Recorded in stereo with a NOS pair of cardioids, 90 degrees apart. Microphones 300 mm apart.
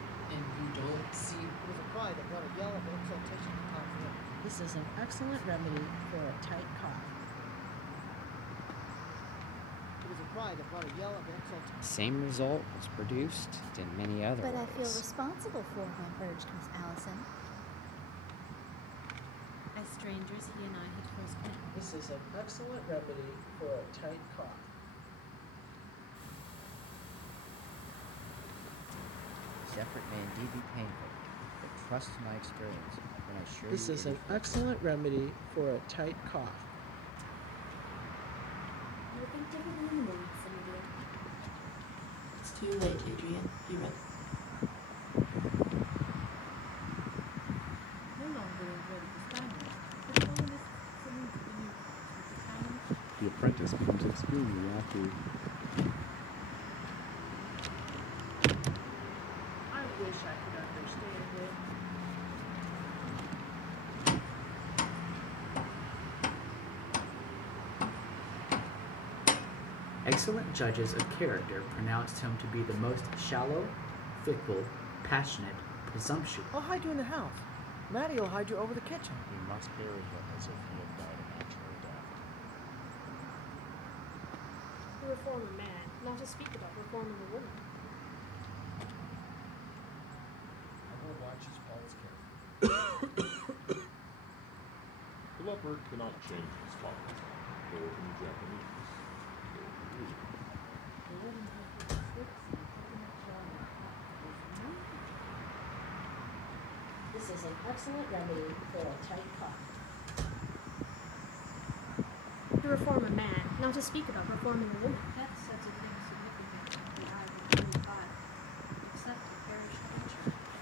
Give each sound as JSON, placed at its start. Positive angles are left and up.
{"t": 0.3, "sound": "a woman speaking", "azimuth_deg": 55, "distance_m": 4.5}
{"t": 1.6, "sound": "a man speaking", "azimuth_deg": 15, "distance_m": 2.0}
{"t": 4.4, "sound": "a woman speaking", "azimuth_deg": -45, "distance_m": 0.8}
{"t": 10.0, "sound": "a man speaking", "azimuth_deg": 15, "distance_m": 1.0}
{"t": 11.8, "sound": "a man speaking", "azimuth_deg": 25, "distance_m": 0.5}
{"t": 14.4, "sound": "a woman speaking", "azimuth_deg": -10, "distance_m": 1.0}
{"t": 19.8, "sound": "a woman speaking", "azimuth_deg": 35, "distance_m": 1.6}
{"t": 21.7, "sound": "a woman speaking", "azimuth_deg": 30, "distance_m": 6.5}
{"t": 26.1, "sound": "ticking", "azimuth_deg": 15, "distance_m": 2.5}
{"t": 29.6, "sound": "a man speaking", "azimuth_deg": -30, "distance_m": 0.8}
{"t": 33.7, "sound": "a woman speaking", "azimuth_deg": -30, "distance_m": 0.5}
{"t": 39.1, "sound": "a woman speaking", "azimuth_deg": 30, "distance_m": 3.5}
{"t": 42.4, "sound": "a woman speaking", "azimuth_deg": 20, "distance_m": 5.5}
{"t": 48.2, "sound": "a woman speaking", "azimuth_deg": 5, "distance_m": 3.0}
{"t": 53.2, "sound": "a man speaking", "azimuth_deg": 35, "distance_m": 0.6}
{"t": 59.7, "sound": "a woman speaking", "azimuth_deg": 10, "distance_m": 3.5}
{"t": 64.1, "sound": "tapping", "azimuth_deg": 25, "distance_m": 0.6}
{"t": 70.0, "sound": "a man speaking", "azimuth_deg": 10, "distance_m": 3.5}
{"t": 76.5, "sound": "a man speaking", "azimuth_deg": -5, "distance_m": 1.0}
{"t": 79.3, "sound": "a man speaking", "azimuth_deg": -20, "distance_m": 0.8}
{"t": 85.0, "sound": "a woman speaking", "azimuth_deg": 25, "distance_m": 3.0}
{"t": 90.8, "sound": "a man speaking", "azimuth_deg": 25, "distance_m": 7.0}
{"t": 92.6, "sound": "a cough", "azimuth_deg": -20, "distance_m": 0.7}
{"t": 95.4, "sound": "a man speaking", "azimuth_deg": 20, "distance_m": 1.6}
{"t": 101.1, "sound": "a woman speaking", "azimuth_deg": 50, "distance_m": 3.0}
{"t": 107.1, "sound": "a woman speaking", "azimuth_deg": 20, "distance_m": 4.5}
{"t": 112.6, "sound": "a woman speaking", "azimuth_deg": 40, "distance_m": 1.8}
{"t": 115.1, "sound": "a woman speaking", "azimuth_deg": 50, "distance_m": 5.0}